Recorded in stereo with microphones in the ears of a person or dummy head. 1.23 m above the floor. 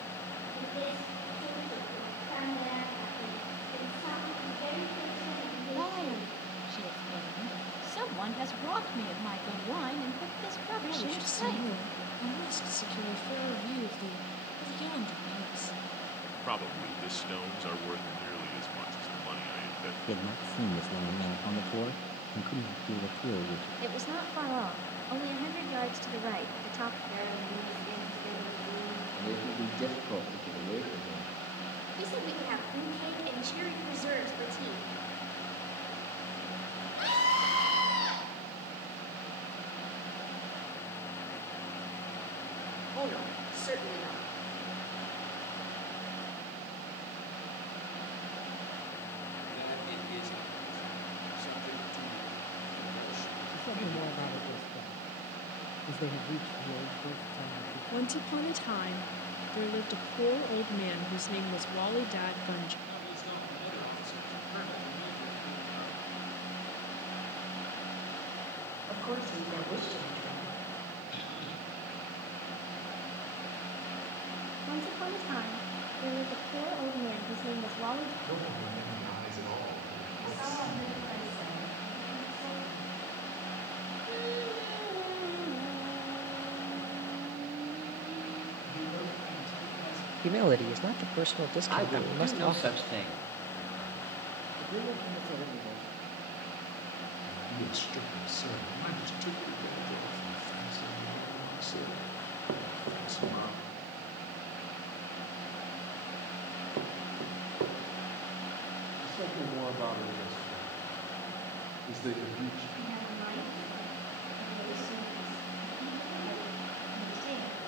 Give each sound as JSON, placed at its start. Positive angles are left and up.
{"t": 0.6, "sound": "a woman speaking", "side_deg": 30, "distance_m": 5.0}
{"t": 5.8, "sound": "a woman speaking", "side_deg": -5, "distance_m": 1.5}
{"t": 10.9, "sound": "a woman speaking", "side_deg": 30, "distance_m": 1.6}
{"t": 16.5, "sound": "a man speaking", "side_deg": 0, "distance_m": 0.6}
{"t": 20.1, "sound": "a man speaking", "side_deg": 35, "distance_m": 0.7}
{"t": 23.8, "sound": "a woman speaking", "side_deg": -20, "distance_m": 1.6}
{"t": 27.1, "sound": "a woman speaking", "side_deg": -50, "distance_m": 5.0}
{"t": 29.1, "sound": "a man speaking", "side_deg": 10, "distance_m": 2.5}
{"t": 32.0, "sound": "a woman speaking", "side_deg": -60, "distance_m": 4.0}
{"t": 37.0, "sound": "a scream", "side_deg": 90, "distance_m": 7.0}
{"t": 43.0, "sound": "a woman speaking", "side_deg": 0, "distance_m": 4.0}
{"t": 49.4, "sound": "a man speaking", "side_deg": 60, "distance_m": 3.0}
{"t": 53.5, "sound": "a man speaking", "side_deg": 40, "distance_m": 0.6}
{"t": 57.9, "sound": "a woman speaking", "side_deg": 45, "distance_m": 0.6}
{"t": 62.9, "sound": "a man speaking", "side_deg": 65, "distance_m": 3.5}
{"t": 68.9, "sound": "a woman speaking", "side_deg": -10, "distance_m": 6.0}
{"t": 71.1, "sound": "a cough", "side_deg": 65, "distance_m": 7.5}
{"t": 74.7, "sound": "a woman speaking", "side_deg": -5, "distance_m": 1.7}
{"t": 78.2, "sound": "a man speaking", "side_deg": -70, "distance_m": 6.0}
{"t": 80.2, "sound": "a woman speaking", "side_deg": -10, "distance_m": 9.0}
{"t": 84.1, "sound": "singing", "side_deg": -20, "distance_m": 1.6}
{"t": 88.6, "sound": "a man speaking", "side_deg": 35, "distance_m": 9.0}
{"t": 90.2, "sound": "a man speaking", "side_deg": -35, "distance_m": 0.6}
{"t": 91.7, "sound": "a man speaking", "side_deg": -5, "distance_m": 2.0}
{"t": 94.6, "sound": "a man speaking", "side_deg": -25, "distance_m": 2.0}
{"t": 97.3, "sound": "a man speaking", "side_deg": 65, "distance_m": 3.0}
{"t": 102.5, "sound": "knocking", "side_deg": -60, "distance_m": 1.6}
{"t": 109.0, "sound": "a man speaking", "side_deg": -15, "distance_m": 3.5}
{"t": 112.8, "sound": "a woman speaking", "side_deg": -35, "distance_m": 7.0}